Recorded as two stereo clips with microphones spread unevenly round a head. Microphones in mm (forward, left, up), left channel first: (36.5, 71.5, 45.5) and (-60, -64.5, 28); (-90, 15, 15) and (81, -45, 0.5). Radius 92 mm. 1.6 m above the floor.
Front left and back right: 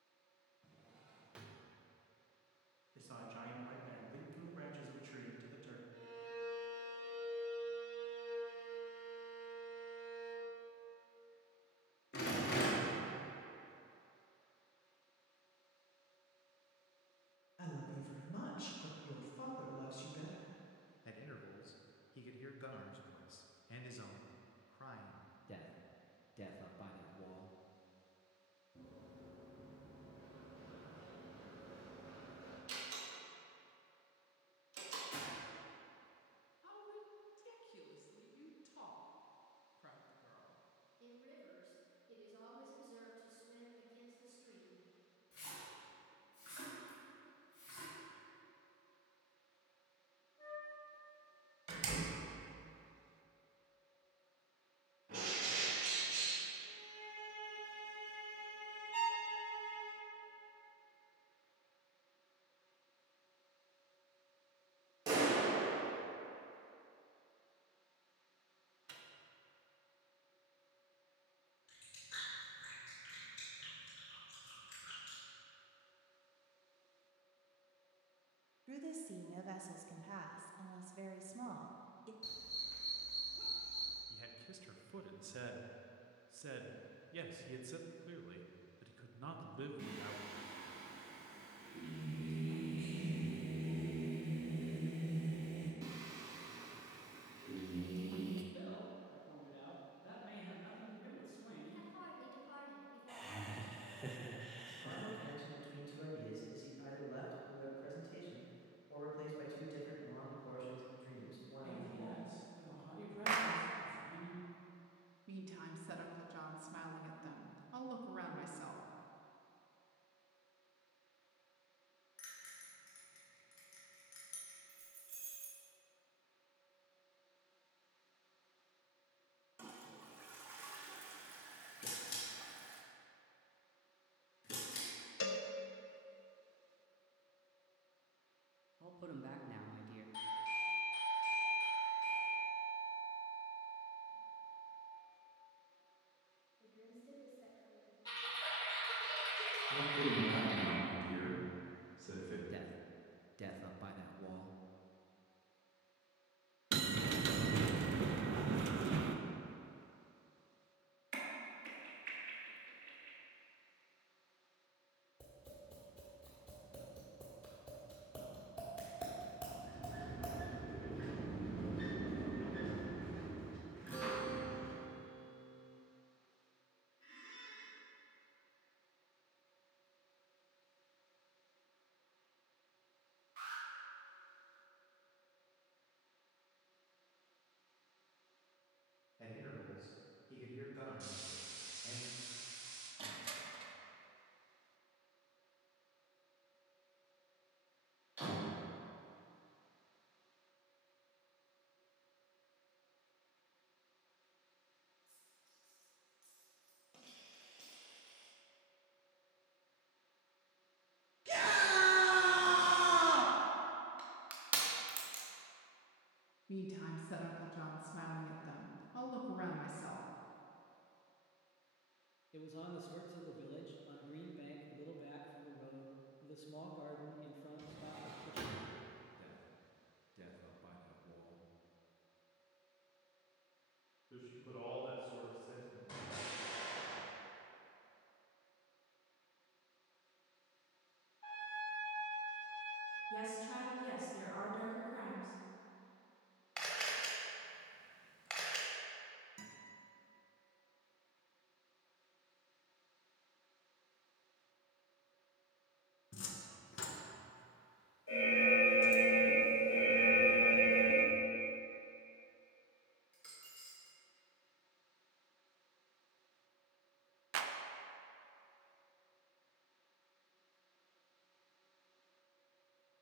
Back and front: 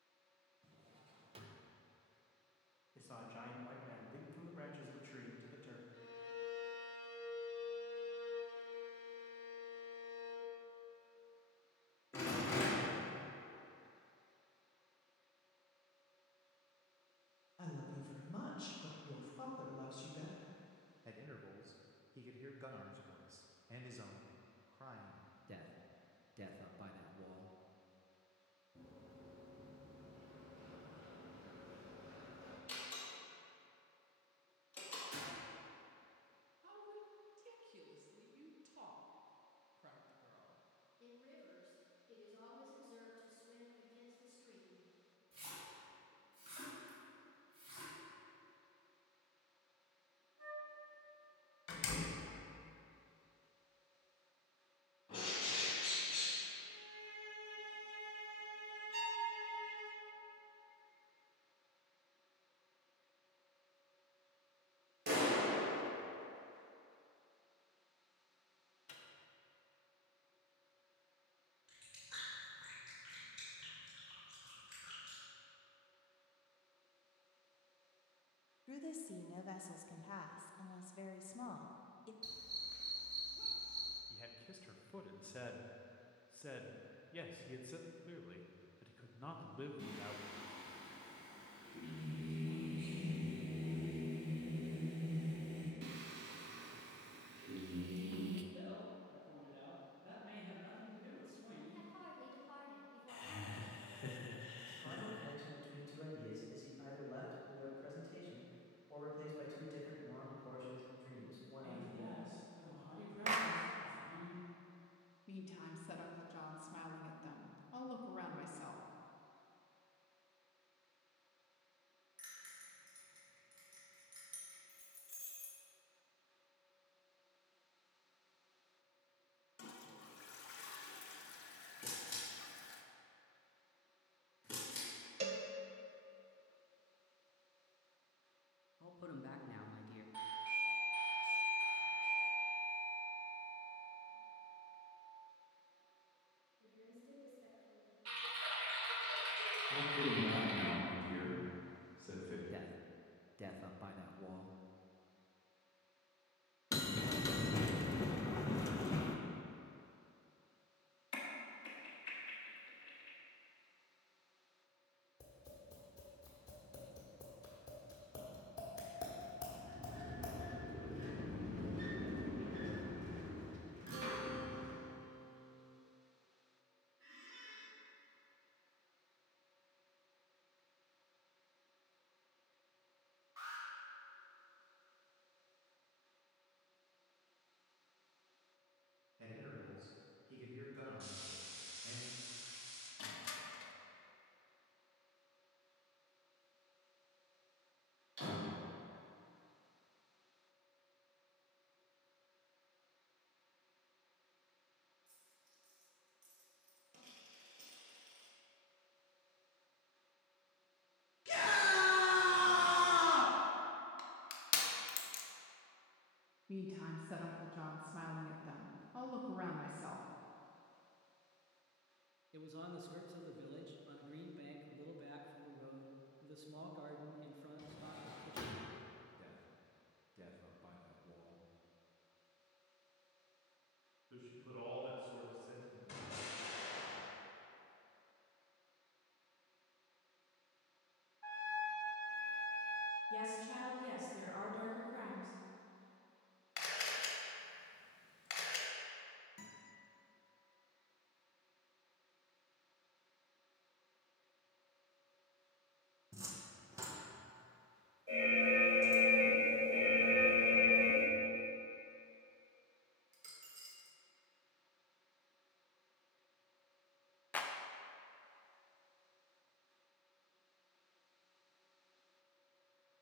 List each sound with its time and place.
0.6 s a drawer: 35° right, 0.7 m
3.0 s a man speaking: 120° right, 1.4 m
5.9 s a violin: 170° right, 1.4 m
12.1 s a rattle: 85° left, 1.2 m
17.6 s a woman speaking: 90° left, 1.5 m
21.1 s a man speaking: 55° left, 0.7 m
25.5 s a man speaking: 15° left, 0.7 m
28.8 s running footsteps: 55° left, 1.8 m; by 32.6 s 10° right, 2.5 m
32.7 s a door slam: 120° right, 1.9 m
35.1 s a gunshot: straight ahead, 2.5 m
36.6 s a woman speaking: 30° left, 0.9 m
41.0 s a woman speaking: 105° right, 2.5 m
45.3 s a splash: 40° left, 2.5 m
50.4 s a flute: 15° right, 1.4 m
51.7 s a door slam: straight behind, 1.2 m
55.1 s a bird: 150° right, 2 m
56.6 s a violin: 20° left, 1.5 m
58.9 s a violin: 20° right, 1.3 m
65.1 s a clap: 55° right, 2 m
68.9 s a microwave: 150° right, 1.0 m
71.7 s chewing: 70° left, 2.5 m
78.7 s a woman speaking: 165° right, 0.5 m
82.2 s a dog barking: 30° left, 1.1 m
84.1 s a man speaking: 115° right, 0.8 m
89.8 s singing: 85° right, 1.4 m
95.8 s singing: 55° right, 0.5 m
98.5 s a man speaking: 30° left, 2.0 m
101.6 s a woman speaking: 75° left, 1.2 m
103.1 s laughter: 145° left, 0.8 m
104.7 s a man speaking: 85° left, 1.7 m
111.6 s a woman speaking: 45° right, 2.5 m
113.3 s a clap: 70° right, 0.7 m
115.3 s a woman speaking: 145° right, 1.0 m
122.2 s a bell: 50° left, 1.4 m
124.7 s keys jangling: 110° right, 2.5 m
129.6 s a toilet flushing: 155° left, 0.7 m
131.8 s a camera shutter: 80° left, 2.5 m
135.2 s a cowbell: 40° left, 0.5 m
138.8 s a man speaking: 170° right, 0.8 m
140.1 s a doorbell: 60° left, 1.3 m
146.6 s a woman speaking: 40° right, 1.8 m
148.1 s typing on a keyboard: 15° right, 1.3 m
149.7 s a man speaking: 100° right, 2.5 m
152.5 s a man speaking: 100° right, 0.7 m
156.7 s a bell: 125° right, 0.6 m
161.1 s a crack: 155° right, 1.2 m
165.2 s tapping: 120° left, 1.3 m
169.5 s a sliding door: 15° right, 1.2 m
173.9 s a guitar: 25° right, 0.8 m
177.0 s a squeak: 5° right, 1.7 m
183.4 s an alarm: 90° right, 1.9 m
189.2 s a man speaking: 15° right, 3 m
191.0 s frying: 80° right, 1.7 m
193.0 s crushing: 175° left, 0.7 m
198.2 s a door slam: 45° right, 2.5 m
205.1 s a dropped coin: 35° right, 1.9 m
211.2 s a scream: straight behind, 0.8 m
214.0 s crushing: 150° left, 0.8 m
216.5 s a woman speaking: 65° left, 0.6 m
222.3 s a man speaking: 10° left, 0.8 m
227.6 s a drawer: 160° right, 1.1 m
229.2 s a man speaking: 95° right, 1.2 m
234.1 s a man speaking: 15° right, 2.0 m
235.9 s an explosion: 115° left, 1.2 m
241.2 s a trumpet: 95° left, 1.2 m
243.1 s a woman speaking: 40° left, 2 m
246.6 s a camera shutter: 135° left, 1.1 m
249.4 s a guitar: 165° right, 1.6 m
256.1 s a cupboard door: 55° left, 0.7 m
258.1 s an alarm: 40° left, 1.8 m
263.1 s a dropped coin: 15° right, 1.0 m
267.3 s a clap: 120° right, 0.5 m